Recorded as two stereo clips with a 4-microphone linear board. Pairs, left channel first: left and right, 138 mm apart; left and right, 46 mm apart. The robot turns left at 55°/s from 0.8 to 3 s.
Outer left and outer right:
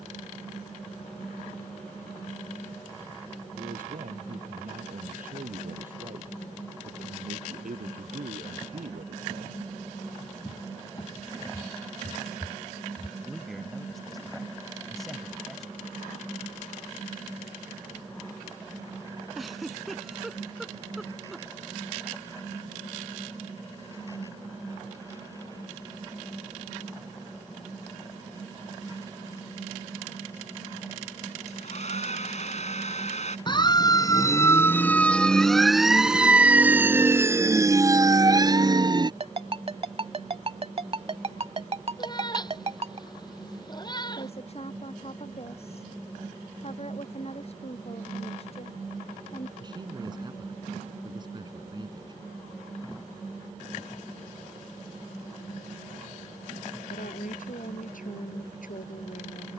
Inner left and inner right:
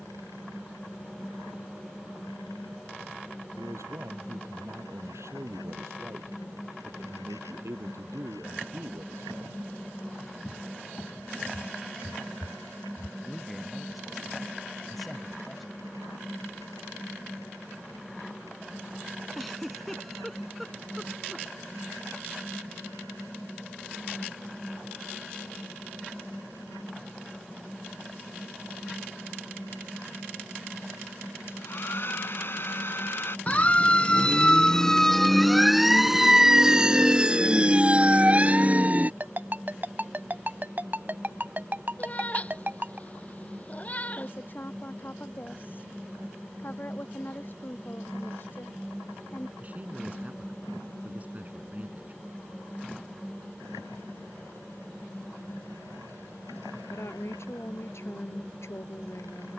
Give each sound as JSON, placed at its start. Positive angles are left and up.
{"t": 3.6, "sound": "a man speaking", "side_deg": -80}
{"t": 10.4, "sound": "a cupboard door", "side_deg": 40}
{"t": 13.2, "sound": "a man speaking", "side_deg": 0}
{"t": 19.4, "sound": "a giggle", "side_deg": 0}
{"t": 31.5, "sound": "a hair dryer", "side_deg": 55}
{"t": 33.5, "sound": "a siren", "side_deg": 35}
{"t": 39.2, "sound": "a ringtone", "side_deg": -45}
{"t": 42.0, "sound": "a cat meowing", "side_deg": 30}
{"t": 44.2, "sound": "a woman speaking", "side_deg": 45}
{"t": 49.6, "sound": "a man speaking", "side_deg": -35}
{"t": 56.9, "sound": "a woman speaking", "side_deg": 75}